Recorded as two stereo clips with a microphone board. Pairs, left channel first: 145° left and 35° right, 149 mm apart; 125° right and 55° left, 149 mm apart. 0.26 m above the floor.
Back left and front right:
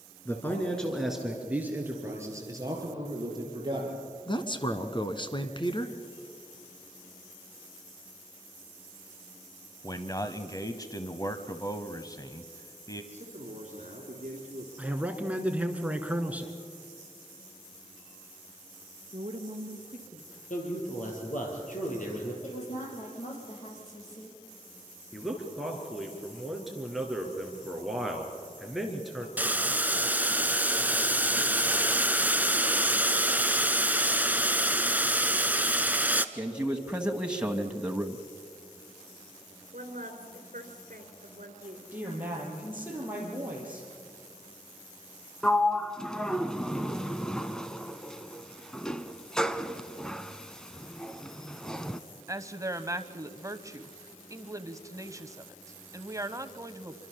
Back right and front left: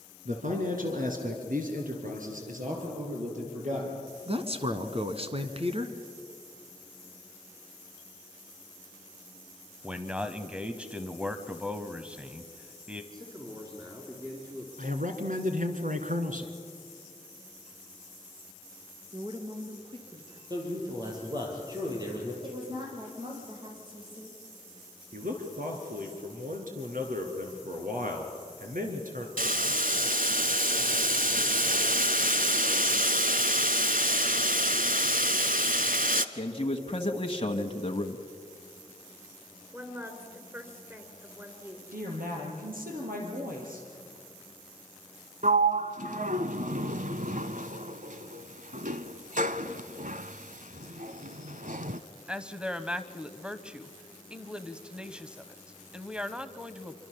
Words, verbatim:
The financial aspect of these enterprises is often overlooked and forgotten. That's where I'll go, exclaimed Peter. When not engaged in the work of overseeing, the Sycamores now begin to... I have recommended him for a colonelcy. Lord among them quickly. So youthful as he was, surely there was... It was not like most of the houses you see. He looked thoughtfully from one to another of them for a while, and then he turned... Genji was presently shown into the room. One loves the first strength of one's youth. Dear madam, consider my voice. As to their immaculate virtue, England is tenacious of it, and we are not going to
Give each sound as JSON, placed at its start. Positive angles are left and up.
{"t": 0.2, "sound": "a man speaking", "azimuth_deg": 75, "distance_m": 3.0}
{"t": 4.3, "sound": "a man speaking", "azimuth_deg": 95, "distance_m": 1.8}
{"t": 9.8, "sound": "a man speaking", "azimuth_deg": 130, "distance_m": 1.0}
{"t": 13.1, "sound": "a man speaking", "azimuth_deg": -5, "distance_m": 3.5}
{"t": 14.8, "sound": "a man speaking", "azimuth_deg": 45, "distance_m": 2.0}
{"t": 19.1, "sound": "a woman speaking", "azimuth_deg": 5, "distance_m": 2.5}
{"t": 20.5, "sound": "a man speaking", "azimuth_deg": 120, "distance_m": 6.5}
{"t": 22.4, "sound": "a woman speaking", "azimuth_deg": 110, "distance_m": 8.0}
{"t": 25.1, "sound": "a man speaking", "azimuth_deg": 55, "distance_m": 4.0}
{"t": 29.4, "sound": "boiling", "azimuth_deg": 45, "distance_m": 0.8}
{"t": 36.4, "sound": "a man speaking", "azimuth_deg": -115, "distance_m": 1.2}
{"t": 39.7, "sound": "a woman speaking", "azimuth_deg": -15, "distance_m": 3.0}
{"t": 41.9, "sound": "a woman speaking", "azimuth_deg": 45, "distance_m": 6.5}
{"t": 45.4, "sound": "a sliding door", "azimuth_deg": 60, "distance_m": 0.8}
{"t": 52.3, "sound": "a woman speaking", "azimuth_deg": -15, "distance_m": 0.9}